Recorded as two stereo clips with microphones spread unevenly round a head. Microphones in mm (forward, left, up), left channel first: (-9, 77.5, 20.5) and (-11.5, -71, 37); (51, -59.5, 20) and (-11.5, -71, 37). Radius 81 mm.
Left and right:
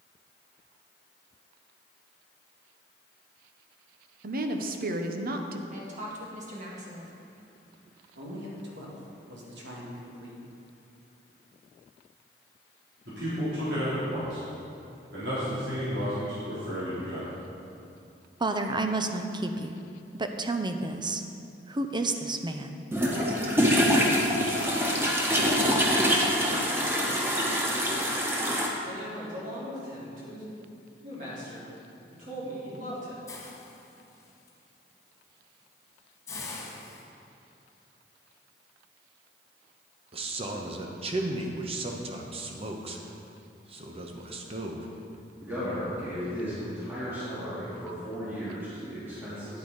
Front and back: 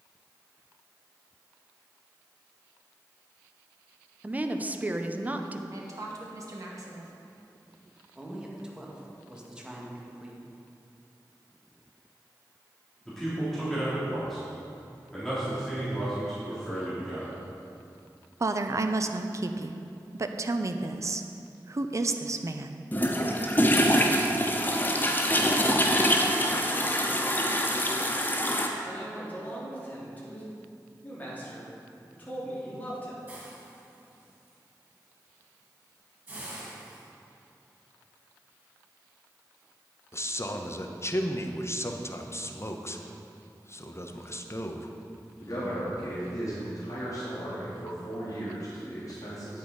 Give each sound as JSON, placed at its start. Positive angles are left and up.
{"t": 4.2, "sound": "a woman speaking", "azimuth_deg": -95, "distance_m": 0.8}
{"t": 5.7, "sound": "a woman speaking", "azimuth_deg": -135, "distance_m": 1.9}
{"t": 8.2, "sound": "a man speaking", "azimuth_deg": -90, "distance_m": 2.0}
{"t": 13.1, "sound": "a man speaking", "azimuth_deg": -75, "distance_m": 3.0}
{"t": 18.4, "sound": "a woman speaking", "azimuth_deg": -140, "distance_m": 0.6}
{"t": 22.9, "sound": "a toilet flushing", "azimuth_deg": -45, "distance_m": 0.7}
{"t": 28.8, "sound": "a man speaking", "azimuth_deg": -50, "distance_m": 3.5}
{"t": 33.3, "sound": "a hiss", "azimuth_deg": 160, "distance_m": 1.4}
{"t": 40.1, "sound": "a man speaking", "azimuth_deg": -35, "distance_m": 1.0}
{"t": 45.4, "sound": "a man speaking", "azimuth_deg": -10, "distance_m": 3.0}